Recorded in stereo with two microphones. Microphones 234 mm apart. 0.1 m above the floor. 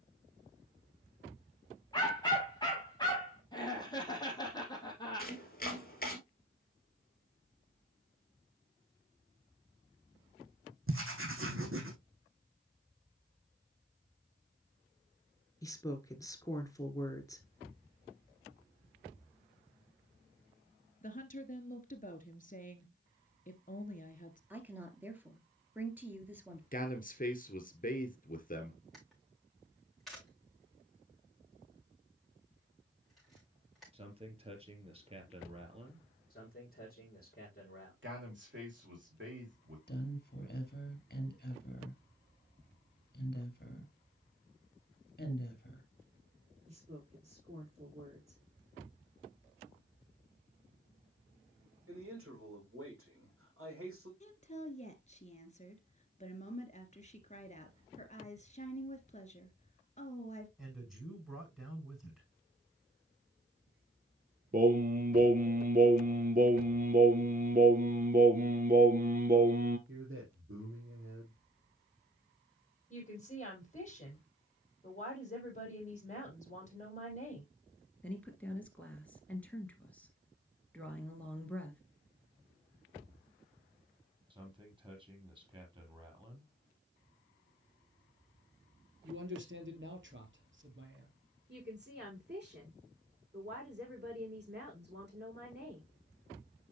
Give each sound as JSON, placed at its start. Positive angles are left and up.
{"t": 1.9, "sound": "a dog barking", "side_deg": 15, "distance_m": 2.5}
{"t": 3.5, "sound": "laughter", "side_deg": 15, "distance_m": 3.5}
{"t": 5.2, "sound": "chopping", "side_deg": 40, "distance_m": 2.5}
{"t": 10.9, "sound": "writing", "side_deg": -60, "distance_m": 1.6}
{"t": 15.6, "sound": "a woman speaking", "side_deg": 15, "distance_m": 1.4}
{"t": 21.0, "sound": "a woman speaking", "side_deg": 35, "distance_m": 1.2}
{"t": 24.5, "sound": "a woman speaking", "side_deg": -5, "distance_m": 1.5}
{"t": 26.7, "sound": "a man speaking", "side_deg": 35, "distance_m": 1.4}
{"t": 28.9, "sound": "a camera shutter", "side_deg": 0, "distance_m": 4.5}
{"t": 33.9, "sound": "a man speaking", "side_deg": -25, "distance_m": 2.5}
{"t": 36.3, "sound": "a man speaking", "side_deg": 35, "distance_m": 4.0}
{"t": 38.0, "sound": "a man speaking", "side_deg": -50, "distance_m": 5.5}
{"t": 39.9, "sound": "a woman speaking", "side_deg": 40, "distance_m": 2.5}
{"t": 46.7, "sound": "a woman speaking", "side_deg": -25, "distance_m": 5.5}
{"t": 51.9, "sound": "a man speaking", "side_deg": -60, "distance_m": 6.0}
{"t": 54.2, "sound": "a woman speaking", "side_deg": 30, "distance_m": 1.6}
{"t": 60.6, "sound": "a man speaking", "side_deg": 0, "distance_m": 5.5}
{"t": 64.5, "sound": "singing", "side_deg": -35, "distance_m": 0.9}
{"t": 69.9, "sound": "a man speaking", "side_deg": -55, "distance_m": 3.0}
{"t": 72.9, "sound": "a woman speaking", "side_deg": 30, "distance_m": 4.5}
{"t": 78.0, "sound": "a woman speaking", "side_deg": 5, "distance_m": 1.8}
{"t": 84.3, "sound": "a man speaking", "side_deg": -20, "distance_m": 3.5}
{"t": 89.0, "sound": "a man speaking", "side_deg": -50, "distance_m": 2.5}
{"t": 91.5, "sound": "a woman speaking", "side_deg": -45, "distance_m": 5.5}